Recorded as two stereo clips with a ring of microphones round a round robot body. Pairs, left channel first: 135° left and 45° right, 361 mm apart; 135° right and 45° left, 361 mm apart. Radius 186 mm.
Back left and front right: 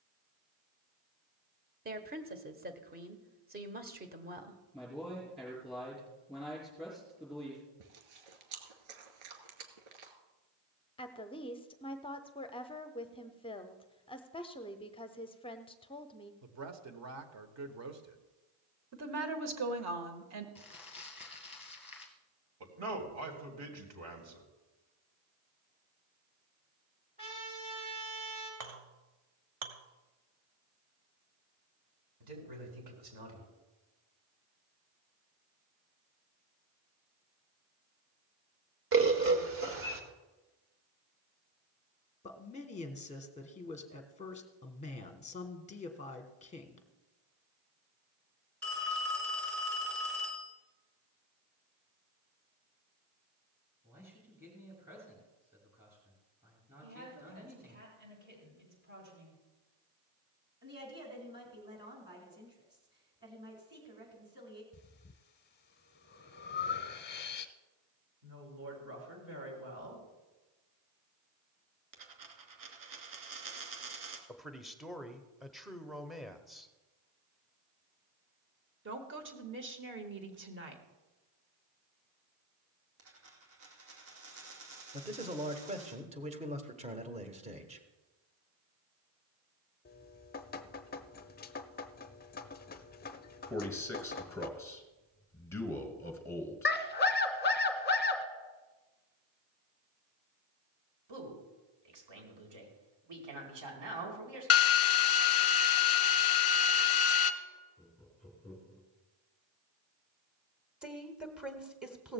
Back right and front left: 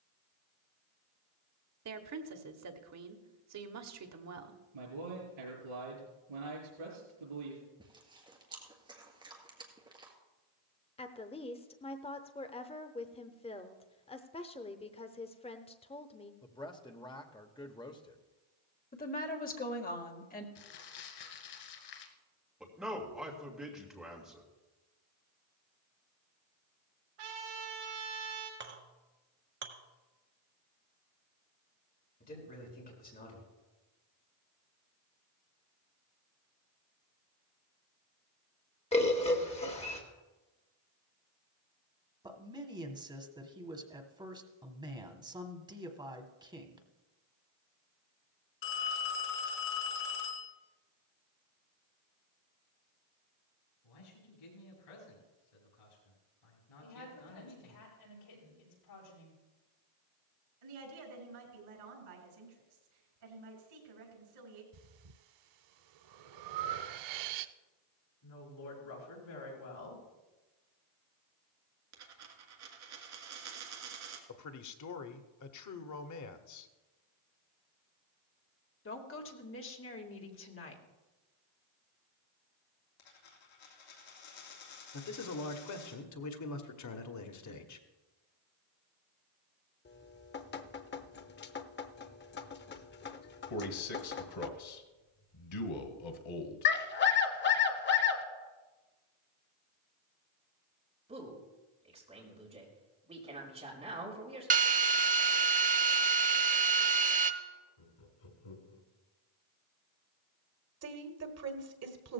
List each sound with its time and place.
1.9 s a woman speaking: 15° left, 1.3 m
4.7 s a man speaking: 45° left, 5.5 m
7.8 s chewing: 35° right, 1.6 m
11.0 s a woman speaking: 175° right, 0.8 m
16.4 s a man speaking: 60° right, 1.2 m
18.9 s a woman speaking: 75° right, 1.7 m
20.6 s crumpling: 150° right, 2 m
22.6 s a man speaking: 45° right, 2.5 m
27.2 s a trumpet: 25° left, 6 m
28.6 s a clink: 15° right, 1.5 m
32.2 s a man speaking: 70° right, 5 m
38.9 s a bird: 70° right, 1.7 m
42.2 s a man speaking: 100° left, 1.2 m
48.6 s a phone ringing: 140° right, 3.5 m
53.8 s a man speaking: 130° right, 5.5 m
56.8 s a woman speaking: 100° right, 8 m
60.6 s a woman speaking: 30° left, 4.5 m
64.7 s breathing: 70° left, 0.6 m
68.2 s a woman speaking: 95° right, 5.5 m
71.9 s a dropped coin: 5° right, 1.9 m
74.3 s a man speaking: 135° right, 1.1 m
78.8 s a woman speaking: 90° right, 1.7 m
83.0 s a dropped coin: 100° right, 3 m
84.9 s a man speaking: 115° right, 1.3 m
89.8 s dripping: 175° right, 0.6 m
93.5 s a man speaking: 145° right, 2 m
96.7 s a scream: straight behind, 1.1 m
101.1 s a man speaking: 30° right, 4 m
104.5 s a drill: 105° left, 0.6 m
107.8 s laughter: 135° right, 4.5 m
110.8 s a woman speaking: 40° left, 1.5 m